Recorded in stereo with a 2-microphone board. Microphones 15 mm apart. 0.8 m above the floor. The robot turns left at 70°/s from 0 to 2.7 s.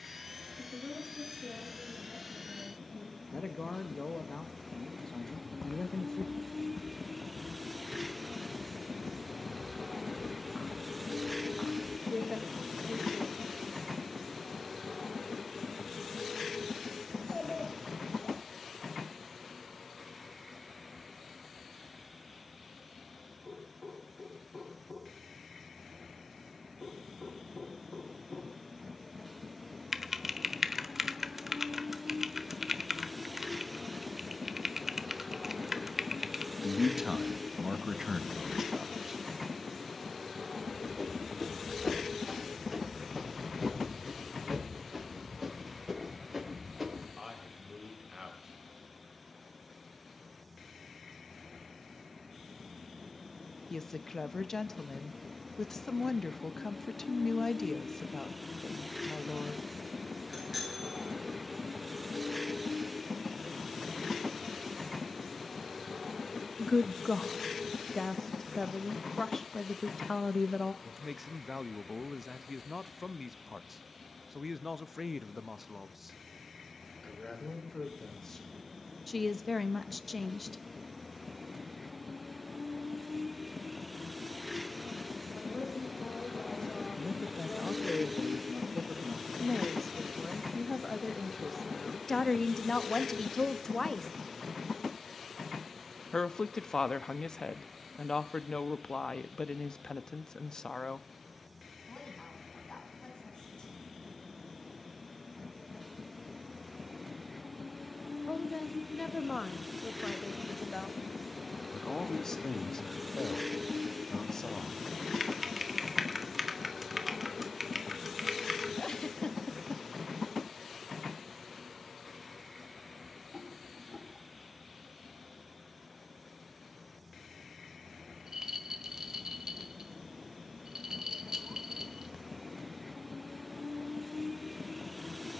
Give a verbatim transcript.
It's a little too slow for the best of their execution. Let a guard go about the assignment, and you let them shoot. Three seconds. Please shoot. In due time, Mark returned from his travels. I have moved out. He is a clever gentleman with some wonderful comforting new ideas about things, my lord. Good God, gasped Beverly, crushed by the brutality of it all. What makes him valuable is that he is not from these parts, so he is not afraid of the Maslovs. I rather inferred that, sir. She is very much changed. When one of these quarrels I saw... In this respect, our theory of belief must differ from yours. Nay, sweet one, you have other interests now. Dotterine did not want to be told twice. Her afflicted father hung his head, and offered no reply but in his penitence and sorrow. Well, anyhow, come down, let's have some tea. Oh, then, never mind, replied Lady Isabel. But all these things I felt, not saw.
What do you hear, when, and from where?
0.6 s a woman speaking: 90° right, 8.5 m; by 3.2 s 120° left, 8.5 m
3.3 s a man speaking: 40° left (ahead or behind), 0.9 m
5.2 s footsteps: 25° left (ahead or behind), 2.5 m; by 11.9 s 15° left (ahead or behind), 9 m
12.0 s a woman speaking: 10° left (ahead or behind), 2 m
17.1 s a child speaking: 75° left (ahead or behind), 2.5 m
23.4 s knocking: 15° left (ahead or behind), 9 m
29.9 s typing on a keyboard: 20° right (ahead or behind), 1.2 m
36.6 s a man speaking: 35° right (ahead or behind), 1.0 m
40.5 s running footsteps: 5° left (ahead or behind), 7.5 m; by 47.1 s 25° right (ahead or behind), 7 m
47.2 s a man speaking: 40° right (ahead or behind), 4 m
53.7 s a woman speaking: 25° left (ahead or behind), 0.6 m
60.3 s a bicycle bell: 5° left (ahead or behind), 5.5 m
66.6 s a woman speaking: 20° left (ahead or behind), 0.6 m
70.8 s a man speaking: 15° right (ahead or behind), 0.5 m
77.0 s a man speaking: 30° left (ahead or behind), 3 m
79.1 s a woman speaking: centre (ahead or behind), 0.8 m
85.3 s a woman speaking: 80° left, 3.5 m
87.0 s a man speaking: 40° right (ahead or behind), 0.7 m
89.4 s a woman speaking: centre (ahead or behind), 0.9 m
92.1 s a woman speaking: 35° left (ahead or behind), 1.0 m
96.1 s a woman speaking: 50° left (ahead or behind), 0.7 m
101.9 s a woman speaking: 80° left, 6.5 m
108.3 s a woman speaking: 20° left (ahead or behind), 1.0 m
111.7 s a man speaking: 35° left (ahead or behind), 1.4 m
115.2 s typing on a keyboard: 20° right (ahead or behind), 1.7 m
118.8 s a giggle: 60° left (ahead or behind), 0.7 m
123.3 s a rattle: 35° right (ahead or behind), 7.5 m
128.2 s a rattle: 55° right (ahead or behind), 1.7 m